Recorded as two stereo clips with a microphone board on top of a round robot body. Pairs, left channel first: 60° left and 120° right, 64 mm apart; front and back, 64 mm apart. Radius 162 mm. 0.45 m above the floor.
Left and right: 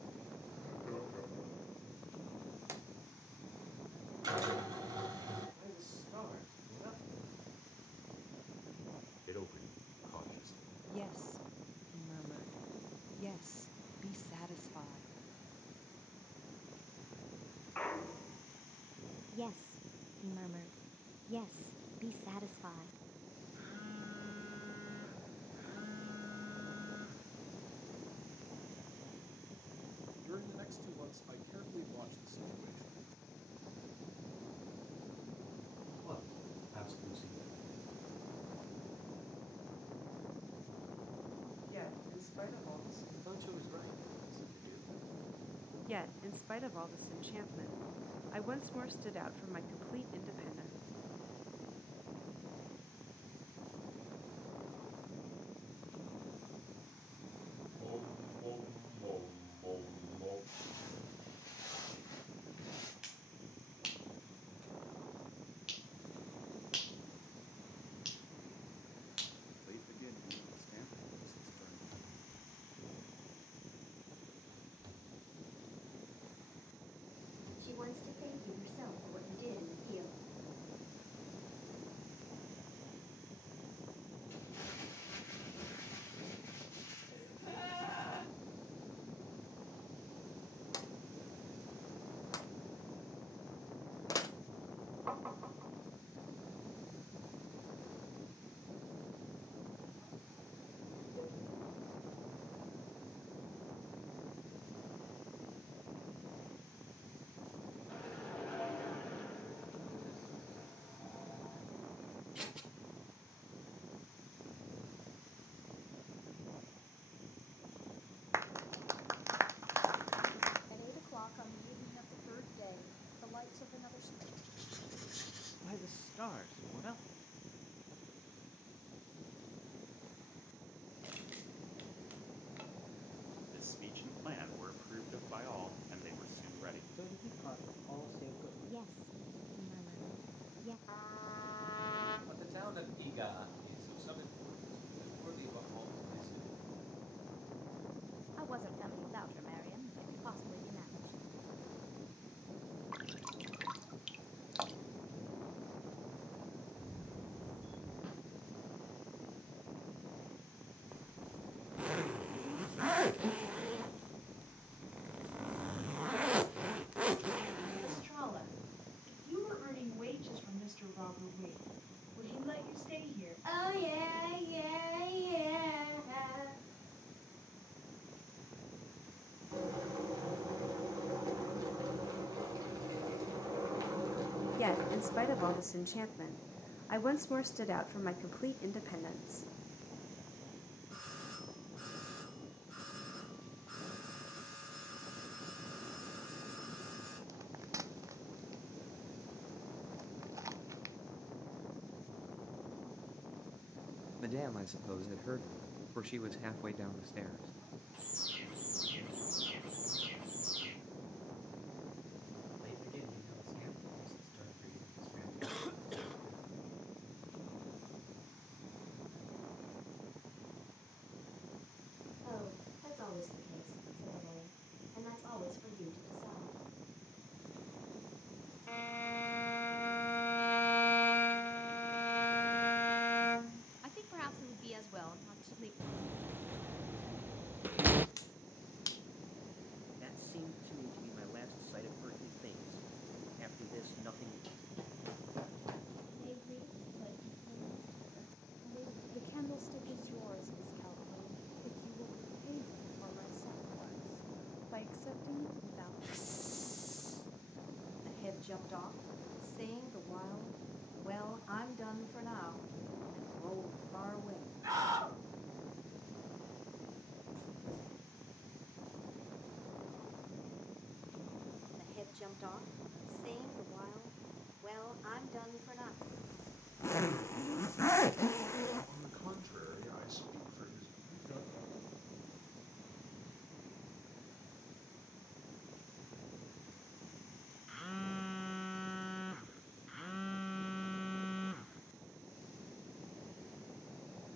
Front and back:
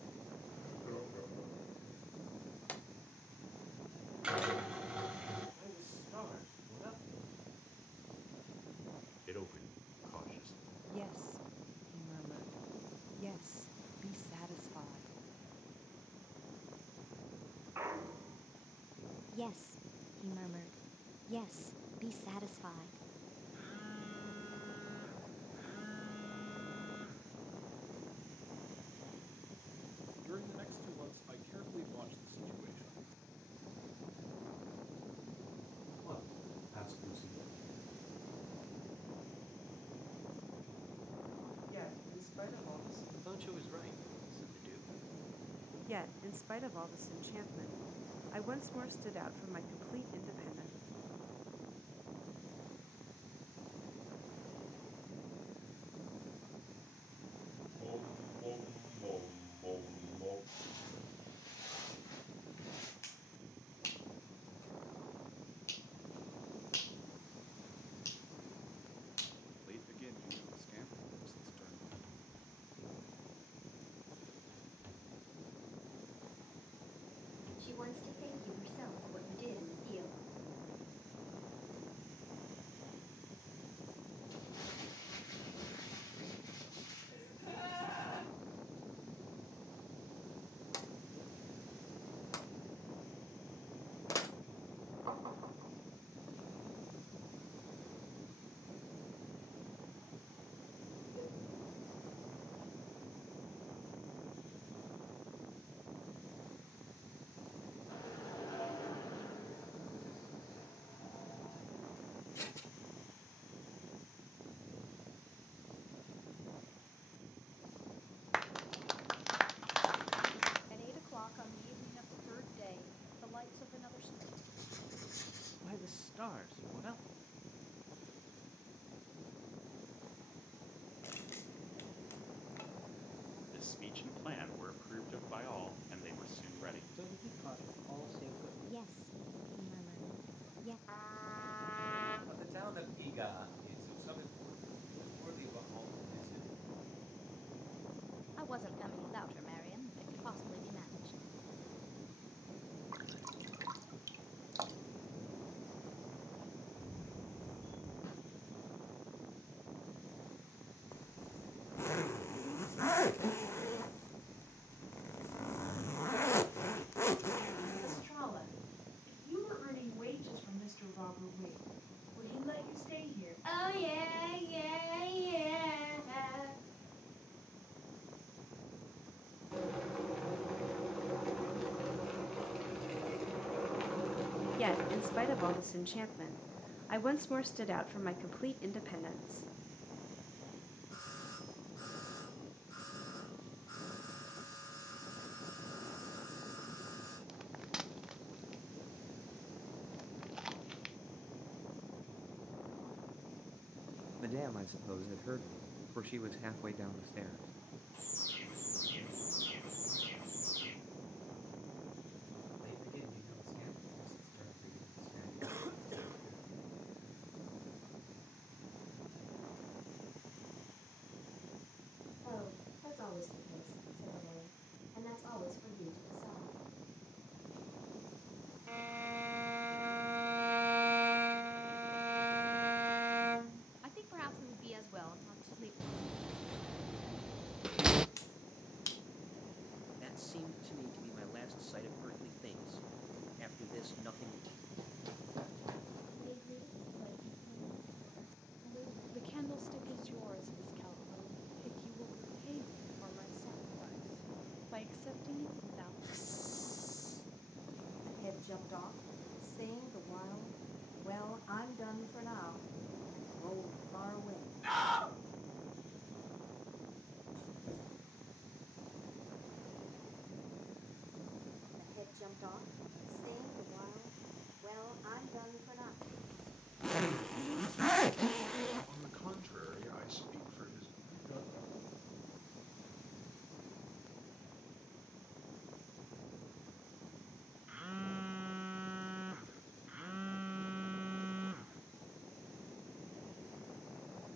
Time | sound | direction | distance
0.5 | laughter | 15° right | 4 m
2.7 | a drawer | 65° right | 1.0 m
4.2 | a drill | 100° right | 4.5 m
5.6 | a man speaking | 115° right | 3.5 m
9.3 | a man speaking | 75° left | 1.8 m
10.9 | a woman speaking | 130° left | 0.7 m
17.8 | a clunk | 130° left | 0.9 m
19.3 | a woman speaking | 95° right | 0.7 m
23.5 | a phone buzzing | 70° right | 4.5 m
30.2 | a man speaking | 130° right | 1.5 m
35.9 | a man speaking | 45° right | 6.5 m
41.7 | a woman speaking | 25° left | 3 m
43.2 | a man speaking | 105° right | 1.9 m
45.9 | a woman speaking | 170° right | 0.8 m
57.8 | singing | 105° right | 4.5 m
60.5 | footsteps | 10° left | 4 m
63.0 | a finger snap | 40° right | 4.5 m
69.7 | a man speaking | 85° left | 1.4 m
71.9 | a cupboard door | 120° right | 1.1 m
77.6 | a woman speaking | 65° right | 4.5 m
84.3 | crumpling | 10° left | 3.5 m
87.1 | a gasp | 20° left | 4.5 m
90.7 | a drawer | 35° left | 1.3 m
95.1 | tapping | 170° left | 0.6 m
101.2 | a cowbell | 40° left | 3.5 m
107.9 | a whoosh | 15° right | 3 m
112.3 | scissors | 40° right | 6 m
118.3 | a clap | 100° right | 0.8 m
120.7 | a woman speaking | 70° left | 1.2 m
124.2 | writing | 35° right | 7.5 m
125.6 | a man speaking | 115° left | 0.8 m
131.0 | crushing | 50° right | 0.9 m
133.5 | a man speaking | 70° right | 1.7 m
136.9 | a man speaking | 100° left | 1.3 m
138.7 | a woman speaking | 85° right | 0.8 m
140.9 | a trumpet | 70° left | 0.7 m
142.3 | a man speaking | 135° right | 3 m
148.4 | a woman speaking | 75° right | 1.0 m
152.9 | dripping | 165° left | 0.9 m
156.7 | a camera shutter | 50° right | 4 m
158.0 | a snare drum | 45° right | 1.9 m
160.9 | a zipper | 50° right | 1.0 m
167.8 | a woman speaking | 45° right | 6.5 m
173.4 | singing | 65° right | 3.5 m
179.5 | boiling | 90° right | 3 m
184.6 | a woman speaking | 65° left | 1.3 m
190.9 | a doorbell | 15° right | 5 m
197.3 | a bell | 100° right | 0.7 m
204.2 | a man speaking | straight behind | 0.9 m
207.9 | an alarm | 45° right | 3 m
212.6 | a man speaking | 45° right | 6.5 m
215.4 | a cough | 155° left | 1.5 m
222.2 | a woman speaking | 35° right | 6 m
228.7 | a violin | 125° left | 1.0 m
233.8 | a woman speaking | 135° left | 1.2 m
235.8 | a door slam | 110° right | 0.5 m
238.2 | a finger snap | 35° left | 1.4 m
240.0 | a man speaking | 95° right | 1.0 m
244.4 | running footsteps | 155° left | 1.2 m
246.1 | a woman speaking | 35° right | 6.5 m
249.1 | a woman speaking | 80° left | 1.1 m
256.0 | a hiss | 25° right | 1.9 m
258.0 | a woman speaking | 15° right | 1.6 m
264.6 | a scream | 85° right | 3.5 m
267.4 | writing | 65° right | 6 m
271.8 | a woman speaking | 160° left | 2 m
276.0 | a zipper | 80° left | 1.1 m
278.9 | a man speaking | 105° right | 3.5 m
281.0 | laughter | 5° right | 3.5 m
287.7 | a phone buzzing | 140° left | 0.8 m